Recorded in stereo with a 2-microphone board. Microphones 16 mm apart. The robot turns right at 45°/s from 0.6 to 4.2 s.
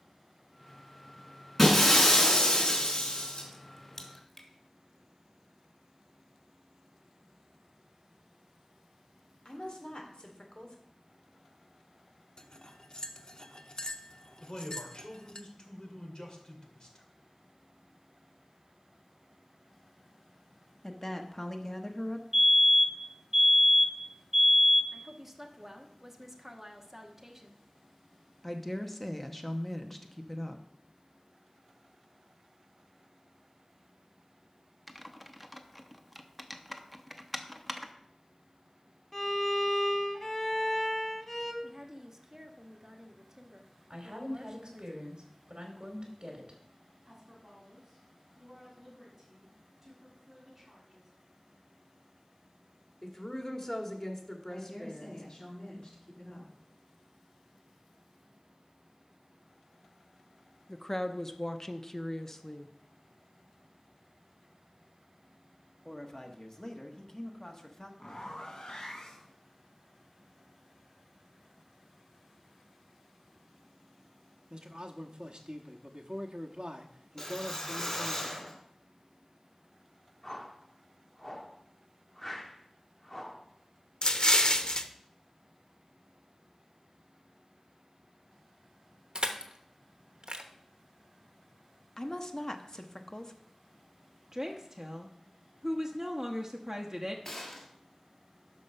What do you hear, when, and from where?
1.6 s breaking glass: 5° left, 3.5 m; by 3.4 s 85° left, 3.5 m
3.5 s a crack: 40° left (ahead or behind), 1.9 m; by 4.5 s 10° left (ahead or behind), 1.9 m
9.4 s a woman speaking: 65° left (ahead or behind), 2.5 m
12.4 s cutlery clinking: 55° left (ahead or behind), 0.8 m
14.4 s a man speaking: 60° left (ahead or behind), 2 m
20.8 s a woman speaking: 20° left (ahead or behind), 1.1 m
22.3 s a fire alarm: 15° right (ahead or behind), 2.5 m
24.9 s a woman speaking: 15° right (ahead or behind), 1.1 m
28.4 s a woman speaking: 10° left (ahead or behind), 0.8 m
34.9 s typing on a keyboard: 5° left (ahead or behind), 0.8 m
39.1 s a violin: 25° left (ahead or behind), 1.0 m
41.6 s a woman speaking: 35° right (ahead or behind), 1.1 m
43.9 s a woman speaking: 45° right (ahead or behind), 3 m
47.0 s a woman speaking: 5° right (ahead or behind), 6.5 m
53.0 s a woman speaking: 30° left (ahead or behind), 1.7 m
54.5 s a woman speaking: 65° left (ahead or behind), 5.5 m
60.7 s a woman speaking: 20° left (ahead or behind), 0.7 m
65.8 s a man speaking: 30° left (ahead or behind), 1.3 m
68.0 s a zipper: 70° left (ahead or behind), 2.5 m
74.5 s a man speaking: 55° right (ahead or behind), 0.9 m
77.2 s a whoosh: 30° left (ahead or behind), 2 m
80.2 s a whoosh: 25° left (ahead or behind), 1.4 m
84.0 s an explosion: 50° left (ahead or behind), 0.6 m
89.2 s crushing: 55° right (ahead or behind), 0.9 m
92.0 s a woman speaking: 40° left (ahead or behind), 0.8 m
94.3 s a woman speaking: 25° right (ahead or behind), 0.9 m
97.2 s a gunshot: 35° left (ahead or behind), 2.0 m